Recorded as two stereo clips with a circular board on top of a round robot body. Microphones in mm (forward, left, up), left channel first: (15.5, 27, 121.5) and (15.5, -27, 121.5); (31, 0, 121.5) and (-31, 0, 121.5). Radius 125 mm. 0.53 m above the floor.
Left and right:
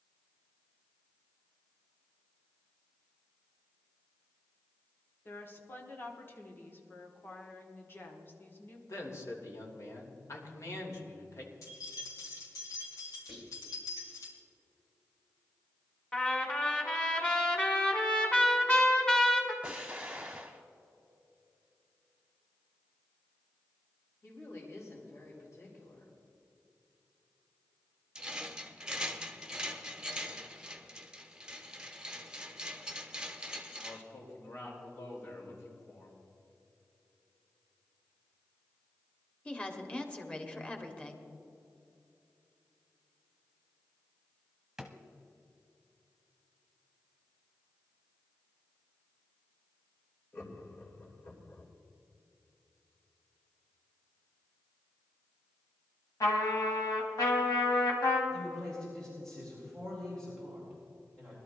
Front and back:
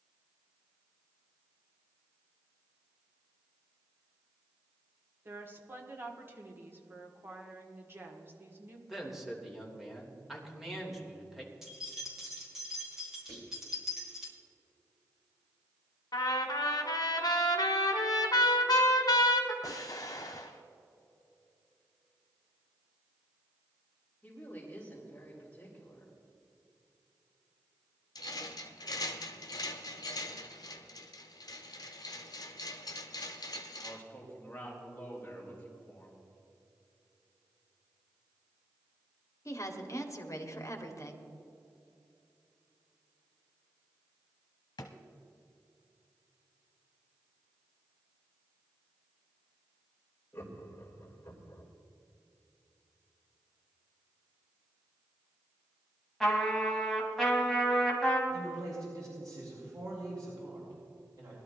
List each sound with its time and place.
5.2 s a woman speaking: 130° left, 2 m
8.9 s a man speaking: 95° left, 3 m
11.6 s keys jangling: 100° left, 4.5 m
13.3 s whispering: straight behind, 2.5 m
16.1 s a trumpet: 20° left, 1.2 m
19.6 s an explosion: 20° right, 0.6 m
24.2 s a woman speaking: 65° left, 3.5 m
28.1 s a rattle: 15° right, 0.7 m
33.8 s a man speaking: 60° left, 3.5 m
39.5 s a woman speaking: 25° left, 1.9 m
44.8 s a drawer: 5° right, 1.1 m
50.3 s laughter: 50° left, 3.5 m
56.2 s a trumpet: 85° left, 2 m
58.3 s a woman speaking: 165° left, 4 m